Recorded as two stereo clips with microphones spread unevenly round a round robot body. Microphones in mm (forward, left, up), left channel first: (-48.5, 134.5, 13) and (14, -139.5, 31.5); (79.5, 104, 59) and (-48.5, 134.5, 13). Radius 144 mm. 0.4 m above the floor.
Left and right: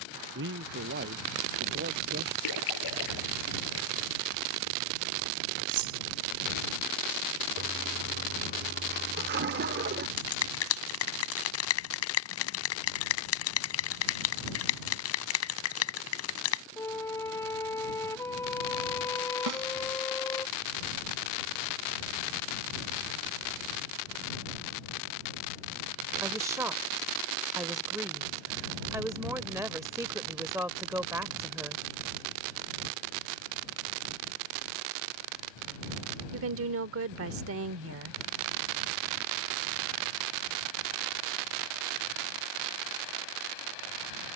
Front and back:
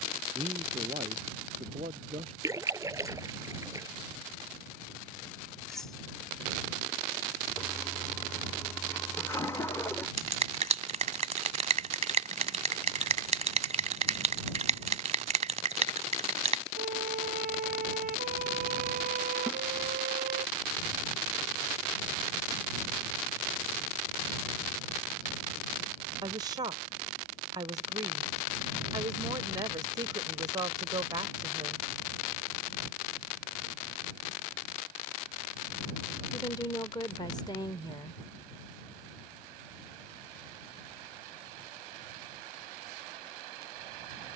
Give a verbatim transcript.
We use the light to collect dust. I was shocked. I was grieved. I was more than ever secretly resolved to go back to her. You can do no good by staying here.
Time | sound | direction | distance
0.3 | a man speaking | 130° right | ?
2.4 | a splash | 100° left | ?
5.7 | cutlery clinking | 100° right | ?
7.6 | a toilet flushing | 105° right | ?
10.2 | a finger snap | 140° left | ?
16.8 | a flute | 175° right | ?
19.5 | a snare drum | 100° right | ?
26.2 | a woman speaking | 160° right | ?
36.3 | a woman speaking | 90° right | ?